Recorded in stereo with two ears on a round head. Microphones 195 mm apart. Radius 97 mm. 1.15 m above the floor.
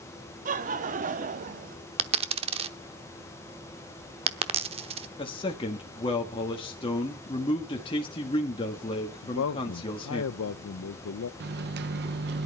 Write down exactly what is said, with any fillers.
A second, well-polished stone removed a tasty ringdove leg from Conceal's hand.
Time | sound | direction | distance
0.5 | laughter | 35° right (ahead or behind) | 0.9 m
2.0 | a dropped coin | 30° right (ahead or behind) | 0.8 m
5.2 | a man speaking | 25° left (ahead or behind) | 1.4 m
9.2 | a man speaking | 65° left (ahead or behind) | 0.5 m
11.4 | a microwave | 50° right (ahead or behind) | 0.6 m